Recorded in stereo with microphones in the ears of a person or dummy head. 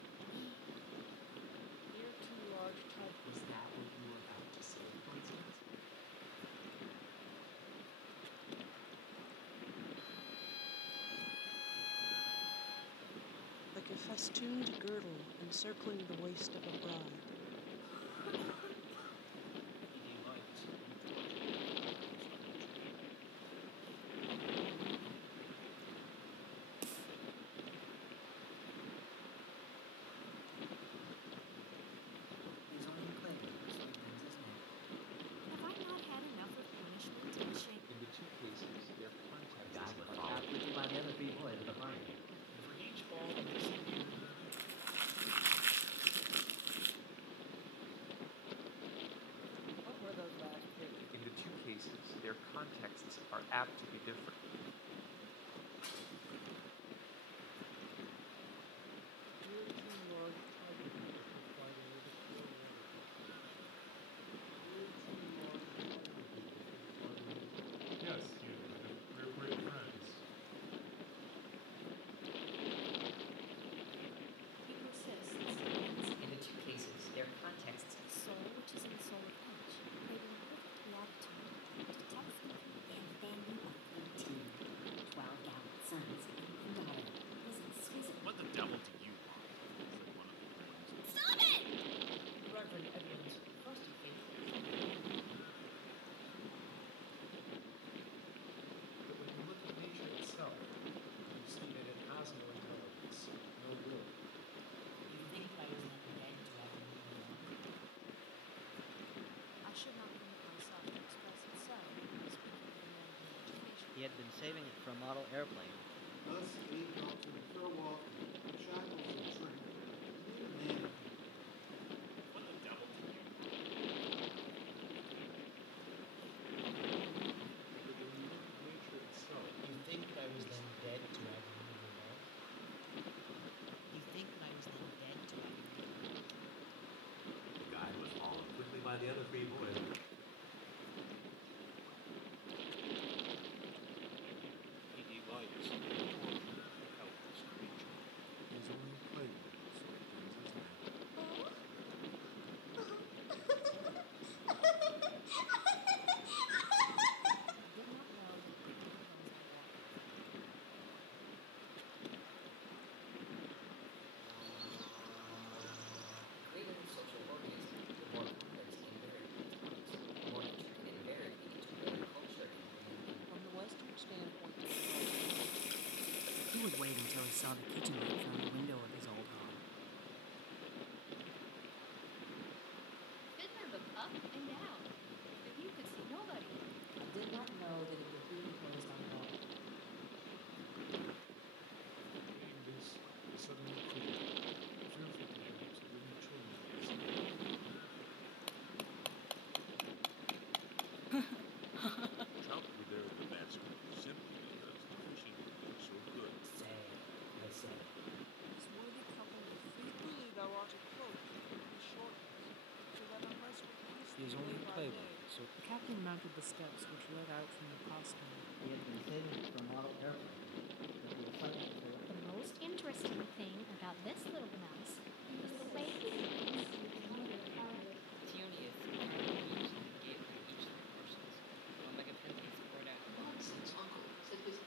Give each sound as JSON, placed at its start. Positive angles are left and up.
{"t": 0.3, "sound": "whispering", "side_deg": 15, "distance_m": 1.4}
{"t": 1.9, "sound": "a man speaking", "side_deg": 55, "distance_m": 1.2}
{"t": 3.2, "sound": "a woman speaking", "side_deg": 75, "distance_m": 6.5}
{"t": 10.0, "sound": "a violin", "side_deg": 35, "distance_m": 1.1}
{"t": 13.8, "sound": "a woman speaking", "side_deg": 20, "distance_m": 0.6}
{"t": 17.8, "sound": "a cough", "side_deg": 30, "distance_m": 5.0}
{"t": 19.9, "sound": "a man speaking", "side_deg": 75, "distance_m": 3.5}
{"t": 26.8, "sound": "a snare drum", "side_deg": -45, "distance_m": 2.5}
{"t": 32.7, "sound": "a man speaking", "side_deg": 75, "distance_m": 4.0}
{"t": 35.5, "sound": "a woman speaking", "side_deg": -80, "distance_m": 1.3}
{"t": 37.9, "sound": "a man speaking", "side_deg": -20, "distance_m": 0.9}
{"t": 39.6, "sound": "a man speaking", "side_deg": -15, "distance_m": 3.5}
{"t": 42.5, "sound": "a man speaking", "side_deg": 0, "distance_m": 5.5}
{"t": 44.5, "sound": "crumpling", "side_deg": -15, "distance_m": 0.6}
{"t": 49.8, "sound": "a man speaking", "side_deg": -10, "distance_m": 2.5}
{"t": 51.1, "sound": "a man speaking", "side_deg": 10, "distance_m": 1.5}
{"t": 55.8, "sound": "breaking glass", "side_deg": 50, "distance_m": 8.0}
{"t": 59.4, "sound": "a man speaking", "side_deg": -60, "distance_m": 1.1}
{"t": 64.6, "sound": "a man speaking", "side_deg": 80, "distance_m": 4.0}
{"t": 68.0, "sound": "a man speaking", "side_deg": -15, "distance_m": 7.0}
{"t": 74.7, "sound": "a woman speaking", "side_deg": -40, "distance_m": 4.5}
{"t": 76.2, "sound": "a man speaking", "side_deg": 35, "distance_m": 5.0}
{"t": 78.0, "sound": "a woman speaking", "side_deg": 70, "distance_m": 1.5}
{"t": 82.9, "sound": "a woman speaking", "side_deg": 30, "distance_m": 4.5}
{"t": 88.2, "sound": "a man speaking", "side_deg": -80, "distance_m": 0.6}
{"t": 91.0, "sound": "a shout", "side_deg": -20, "distance_m": 2.5}
{"t": 92.4, "sound": "a woman speaking", "side_deg": 10, "distance_m": 6.5}
{"t": 99.1, "sound": "a man speaking", "side_deg": 70, "distance_m": 7.5}
{"t": 105.1, "sound": "a man speaking", "side_deg": -35, "distance_m": 6.5}
{"t": 109.6, "sound": "a woman speaking", "side_deg": 85, "distance_m": 2.0}
{"t": 114.0, "sound": "a man speaking", "side_deg": -5, "distance_m": 0.6}
{"t": 116.2, "sound": "a man speaking", "side_deg": 35, "distance_m": 4.5}
{"t": 122.3, "sound": "a man speaking", "side_deg": -40, "distance_m": 4.5}
{"t": 127.9, "sound": "a man speaking", "side_deg": -50, "distance_m": 2.5}
{"t": 129.6, "sound": "a man speaking", "side_deg": -20, "distance_m": 4.5}
{"t": 133.9, "sound": "a man speaking", "side_deg": 80, "distance_m": 1.6}
{"t": 137.6, "sound": "a man speaking", "side_deg": 50, "distance_m": 5.5}
{"t": 139.9, "sound": "a finger snap", "side_deg": -75, "distance_m": 1.9}
{"t": 144.9, "sound": "a man speaking", "side_deg": 0, "distance_m": 1.7}
{"t": 148.5, "sound": "a man speaking", "side_deg": -60, "distance_m": 1.3}
{"t": 151.2, "sound": "laughter", "side_deg": 85, "distance_m": 1.9}
{"t": 157.6, "sound": "a woman speaking", "side_deg": -70, "distance_m": 1.3}
{"t": 164.2, "sound": "a bird", "side_deg": -5, "distance_m": 0.5}
{"t": 166.4, "sound": "a man speaking", "side_deg": -30, "distance_m": 6.5}
{"t": 173.3, "sound": "a woman speaking", "side_deg": -25, "distance_m": 0.8}
{"t": 174.7, "sound": "a running tap", "side_deg": 40, "distance_m": 2.5}
{"t": 176.5, "sound": "a man speaking", "side_deg": -55, "distance_m": 0.6}
{"t": 183.2, "sound": "a woman speaking", "side_deg": 5, "distance_m": 3.5}
{"t": 187.0, "sound": "a woman speaking", "side_deg": -20, "distance_m": 5.0}
{"t": 192.3, "sound": "a man speaking", "side_deg": -70, "distance_m": 2.0}
{"t": 198.5, "sound": "cutlery clinking", "side_deg": 5, "distance_m": 1.2}
{"t": 201.1, "sound": "laughter", "side_deg": 10, "distance_m": 0.5}
{"t": 202.4, "sound": "a man speaking", "side_deg": 75, "distance_m": 0.7}
{"t": 206.4, "sound": "a man speaking", "side_deg": -45, "distance_m": 3.0}
{"t": 208.5, "sound": "a woman speaking", "side_deg": -50, "distance_m": 1.0}
{"t": 210.0, "sound": "a woman speaking", "side_deg": 40, "distance_m": 0.9}
{"t": 214.2, "sound": "a man speaking", "side_deg": -35, "distance_m": 0.7}
{"t": 215.6, "sound": "a woman speaking", "side_deg": -45, "distance_m": 0.7}
{"t": 218.6, "sound": "a man speaking", "side_deg": 50, "distance_m": 2.0}
{"t": 222.1, "sound": "a woman speaking", "side_deg": 0, "distance_m": 1.7}
{"t": 225.3, "sound": "a woman speaking", "side_deg": -45, "distance_m": 6.5}
{"t": 228.2, "sound": "a man speaking", "side_deg": -40, "distance_m": 2.5}
{"t": 233.1, "sound": "a woman speaking", "side_deg": 55, "distance_m": 5.5}